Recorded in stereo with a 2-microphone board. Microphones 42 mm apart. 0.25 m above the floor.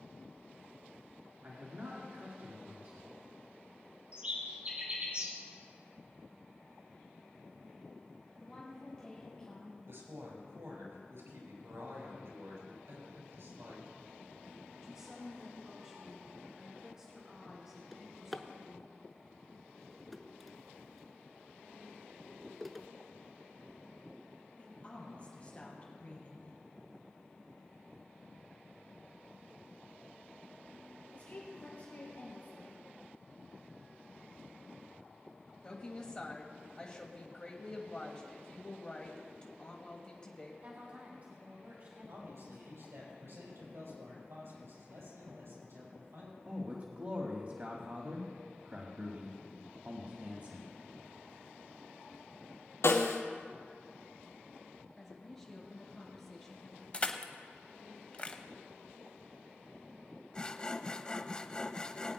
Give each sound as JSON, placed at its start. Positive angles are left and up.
{"t": 1.4, "sound": "a man speaking", "side_deg": -65, "distance_m": 2.5}
{"t": 4.1, "sound": "a bird", "side_deg": -35, "distance_m": 3.5}
{"t": 8.4, "sound": "a woman speaking", "side_deg": 15, "distance_m": 2.0}
{"t": 9.9, "sound": "a woman speaking", "side_deg": -75, "distance_m": 4.5}
{"t": 14.8, "sound": "a woman speaking", "side_deg": -15, "distance_m": 4.0}
{"t": 17.9, "sound": "a drawer", "side_deg": 0, "distance_m": 0.7}
{"t": 24.6, "sound": "a woman speaking", "side_deg": 30, "distance_m": 4.5}
{"t": 31.1, "sound": "a woman speaking", "side_deg": 40, "distance_m": 4.5}
{"t": 35.6, "sound": "a woman speaking", "side_deg": 25, "distance_m": 1.4}
{"t": 40.6, "sound": "a woman speaking", "side_deg": -45, "distance_m": 2.0}
{"t": 42.1, "sound": "a man speaking", "side_deg": -80, "distance_m": 6.0}
{"t": 46.5, "sound": "a man speaking", "side_deg": -40, "distance_m": 1.4}
{"t": 52.8, "sound": "a snare drum", "side_deg": 90, "distance_m": 1.3}
{"t": 55.0, "sound": "a woman speaking", "side_deg": 5, "distance_m": 3.0}
{"t": 56.9, "sound": "crushing", "side_deg": 30, "distance_m": 0.8}
{"t": 60.3, "sound": "sawing", "side_deg": 25, "distance_m": 0.6}